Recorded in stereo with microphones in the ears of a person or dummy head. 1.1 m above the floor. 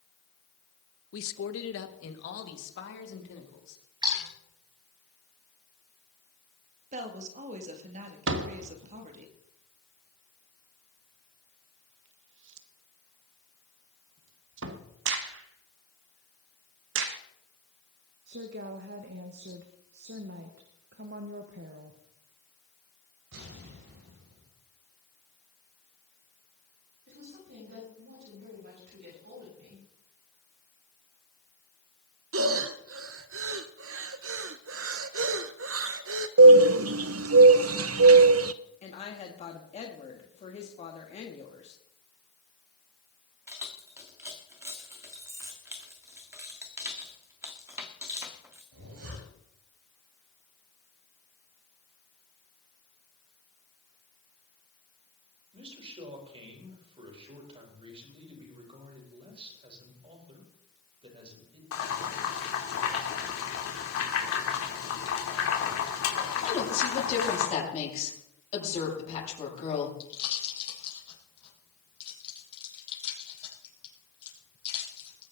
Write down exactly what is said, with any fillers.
We sported it up in all these spires and pinnacles. Belle was always a fanatic in praise of poverty. Sir Galahad answered, Sir Knight, come on your peril. It was something that wasn't very much to get hold of me. And I had thought of Edward for his father and yours. Mister Shaw came for a short time recently to be regarded less as an author than as an individual. I don't see what difference that makes, observed the patchwork girl.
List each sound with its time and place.
1.1 s a man speaking: 65° left (ahead or behind), 1.1 m; by 3.8 s 60° left (ahead or behind), 2.5 m
4.0 s a splash: 20° right (ahead or behind), 8 m
6.9 s a woman speaking: 40° right (ahead or behind), 2 m
8.3 s a door slam: 70° right (ahead or behind), 1.1 m
15.1 s a crack: 65° right (ahead or behind), 1.1 m
18.3 s a woman speaking: 55° right (ahead or behind), 1.2 m
23.3 s an explosion: 70° right (ahead or behind), 4.5 m
27.1 s a woman speaking: 55° right (ahead or behind), 9.5 m
32.3 s breathing: 65° right (ahead or behind), 0.8 m
36.4 s a bird: 75° right (ahead or behind), 0.6 m
38.8 s a woman speaking: 30° left (ahead or behind), 1.6 m
43.5 s keys jangling: 10° right (ahead or behind), 1.3 m
48.7 s a zipper: 85° right, 7.5 m
55.5 s a man speaking: 30° right (ahead or behind), 4 m
61.7 s boiling: 75° left (ahead or behind), 3 m
66.4 s a woman speaking: 40° left (ahead or behind), 6.5 m
70.0 s a pop: 35° left (ahead or behind), 6 m